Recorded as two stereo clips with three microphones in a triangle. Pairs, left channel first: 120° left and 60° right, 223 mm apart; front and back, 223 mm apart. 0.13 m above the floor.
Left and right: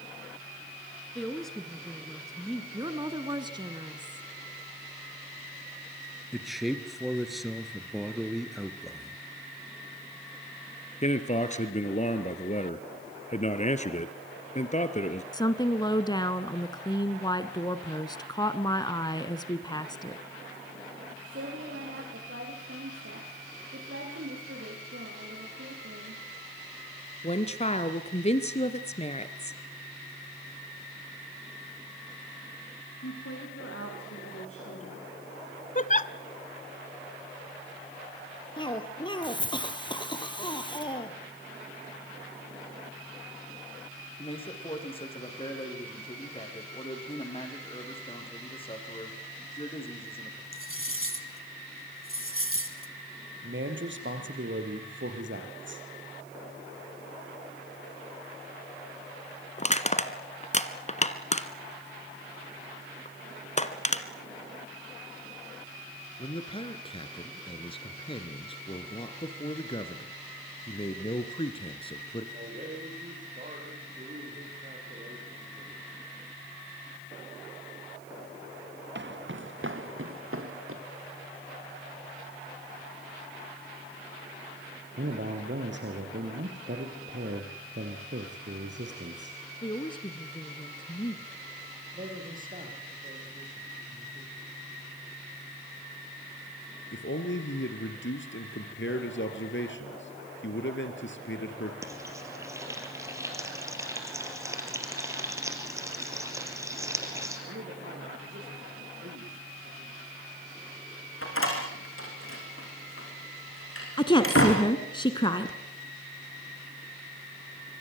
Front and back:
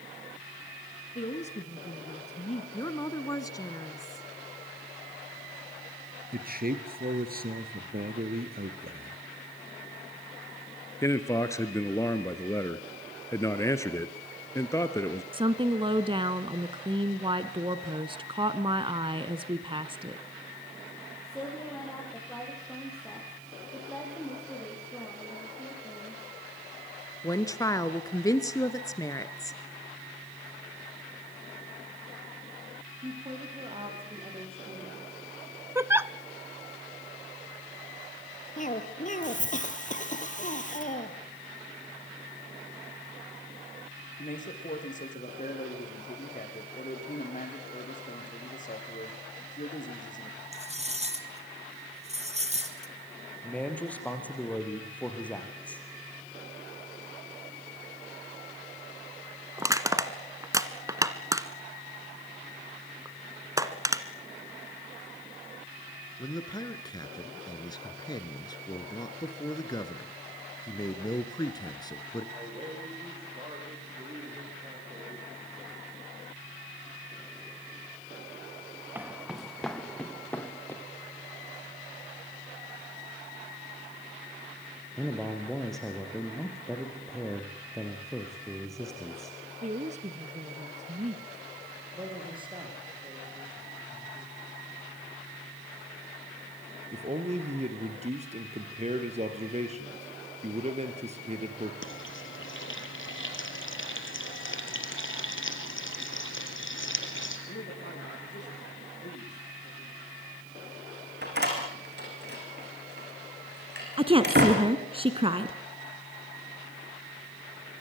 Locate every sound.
1.1 s a woman speaking: 35° left, 2.0 m
2.7 s a woman speaking: 40° right, 1.7 m
6.3 s a man speaking: 150° right, 2 m
11.0 s a man speaking: 75° left, 1.8 m
15.3 s a woman speaking: 160° left, 1.2 m
21.2 s a woman speaking: 85° right, 7 m
27.2 s a woman speaking: 70° left, 1.5 m
33.0 s a woman speaking: 115° left, 9 m
35.8 s a giggle: 110° left, 0.6 m
38.6 s a cough: 55° left, 3 m
44.2 s a man speaking: 55° left, 6.5 m
50.5 s cutlery clinking: 120° left, 1.8 m
53.4 s a man speaking: 85° right, 4 m
59.6 s crushing: 120° left, 1.4 m
66.2 s a man speaking: 65° left, 2 m
72.3 s a man speaking: 115° right, 8.5 m
79.0 s footsteps: 100° right, 1.5 m; by 80.8 s 80° right, 3 m
85.0 s a man speaking: 90° right, 3 m
89.6 s a woman speaking: 170° left, 1.5 m
91.9 s a man speaking: 110° right, 5.5 m
96.9 s a man speaking: 125° left, 3 m
101.8 s frying: 15° left, 3.5 m
107.5 s a man speaking: 35° right, 7 m
111.2 s a door slam: 140° left, 6 m
114.0 s a woman speaking: 160° left, 1.5 m